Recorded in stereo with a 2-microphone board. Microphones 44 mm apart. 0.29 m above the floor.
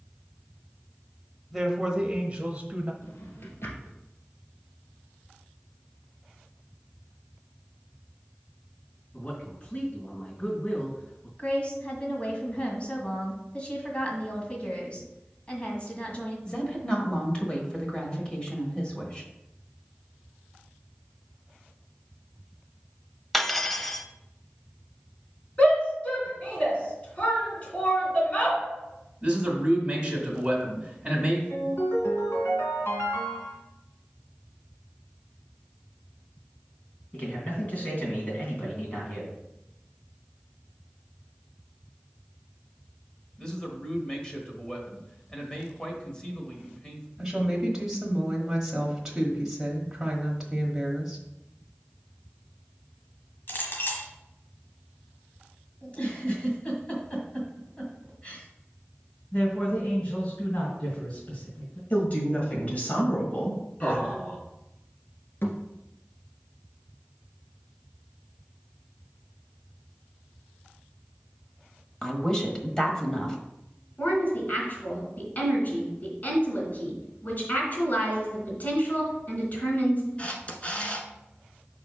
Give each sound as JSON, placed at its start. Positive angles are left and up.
{"t": 1.5, "sound": "a man speaking", "side_deg": -5, "distance_m": 1.1}
{"t": 3.0, "sound": "a drawer", "side_deg": 70, "distance_m": 2.0}
{"t": 9.1, "sound": "a man speaking", "side_deg": 30, "distance_m": 3.0}
{"t": 11.4, "sound": "a woman speaking", "side_deg": 30, "distance_m": 1.8}
{"t": 16.4, "sound": "a woman speaking", "side_deg": 20, "distance_m": 1.5}
{"t": 23.3, "sound": "cutlery clinking", "side_deg": 5, "distance_m": 0.7}
{"t": 25.6, "sound": "a shout", "side_deg": 30, "distance_m": 3.0}
{"t": 29.2, "sound": "a man speaking", "side_deg": -15, "distance_m": 1.7}
{"t": 31.5, "sound": "a ringtone", "side_deg": 70, "distance_m": 1.9}
{"t": 37.1, "sound": "a man speaking", "side_deg": 40, "distance_m": 3.0}
{"t": 43.4, "sound": "a man speaking", "side_deg": 20, "distance_m": 1.2}
{"t": 47.2, "sound": "a woman speaking", "side_deg": -10, "distance_m": 1.1}
{"t": 53.5, "sound": "a clink", "side_deg": 50, "distance_m": 1.4}
{"t": 55.8, "sound": "a giggle", "side_deg": 30, "distance_m": 1.6}
{"t": 59.3, "sound": "a man speaking", "side_deg": 30, "distance_m": 2.5}
{"t": 61.9, "sound": "a woman speaking", "side_deg": 40, "distance_m": 1.6}
{"t": 63.8, "sound": "laughter", "side_deg": 35, "distance_m": 3.0}
{"t": 65.4, "sound": "a thud", "side_deg": 55, "distance_m": 1.5}
{"t": 72.0, "sound": "a woman speaking", "side_deg": 15, "distance_m": 1.1}
{"t": 74.0, "sound": "a woman speaking", "side_deg": 40, "distance_m": 3.0}
{"t": 80.2, "sound": "a camera shutter", "side_deg": 30, "distance_m": 1.0}